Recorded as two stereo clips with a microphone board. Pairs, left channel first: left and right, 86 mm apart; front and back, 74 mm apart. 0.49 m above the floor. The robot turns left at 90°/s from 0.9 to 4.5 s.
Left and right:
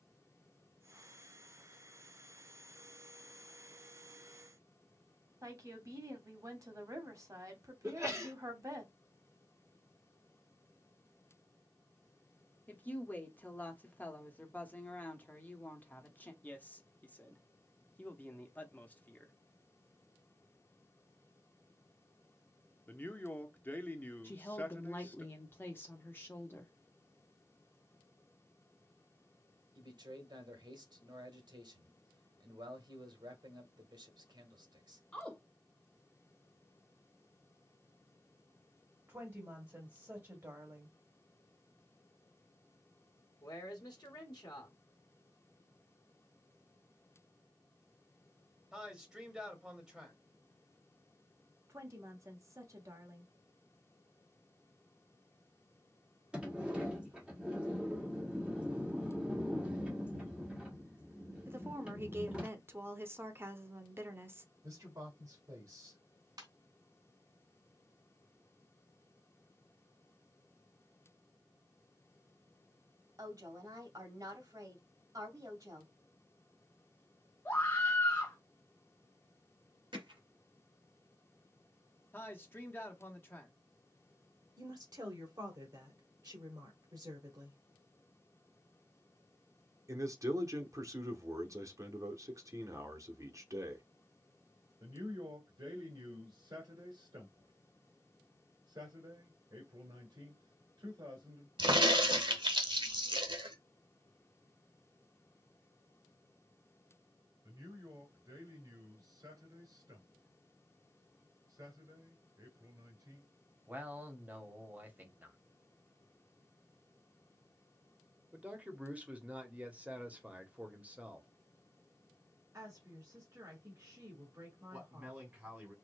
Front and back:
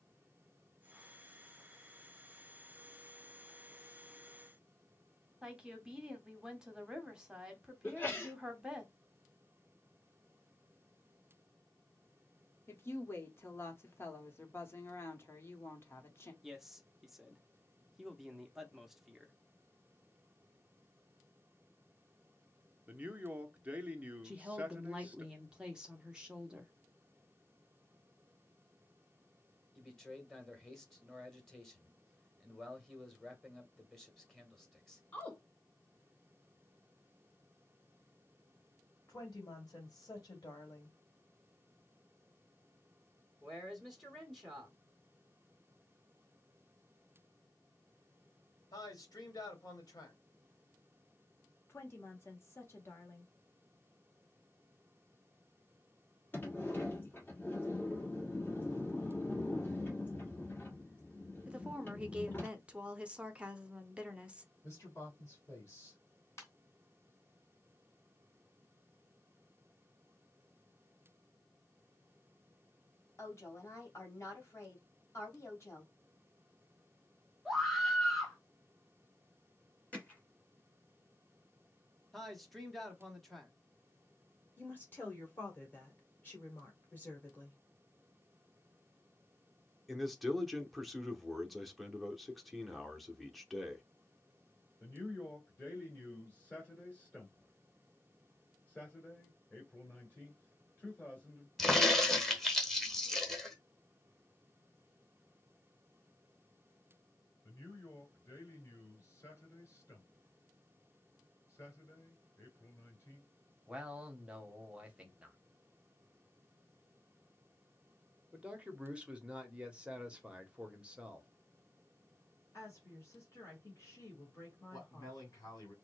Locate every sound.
5.4 s a woman speaking: 110° right, 1.2 m
7.8 s a sneeze: 50° right, 1.6 m
12.7 s a woman speaking: 35° left, 1.1 m
16.4 s a man speaking: 105° left, 0.8 m
22.9 s a man speaking: 135° left, 0.7 m
24.2 s a woman speaking: 115° left, 0.7 m
29.8 s a man speaking: 85° right, 1.4 m
35.1 s a woman speaking: 30° left, 0.9 m
39.1 s a woman speaking: 35° right, 1.7 m
43.4 s a man speaking: 85° left, 1.6 m
48.7 s a man speaking: 10° right, 1.4 m
51.7 s a woman speaking: 45° right, 1.3 m
56.3 s a sliding door: 25° right, 1.5 m
61.5 s a woman speaking: 120° right, 0.8 m
64.6 s a man speaking: 45° right, 2.5 m
66.4 s a ringtone: 50° right, 3 m
73.2 s a woman speaking: 50° right, 2.5 m
77.5 s a scream: 95° left, 1.0 m
79.9 s hammering: 70° right, 1.8 m
82.1 s a man speaking: 85° left, 1.2 m
84.6 s a woman speaking: 60° right, 2.5 m
89.9 s a man speaking: 90° right, 0.9 m
94.8 s a man speaking: 65° right, 1.8 m
101.6 s a crack: 85° right, 1.1 m
107.4 s a man speaking: 50° right, 3 m
113.7 s a man speaking: 125° right, 1.1 m
118.3 s a man speaking: 135° right, 1.0 m
122.5 s a woman speaking: 40° right, 2.5 m
124.7 s a man speaking: 25° right, 1.8 m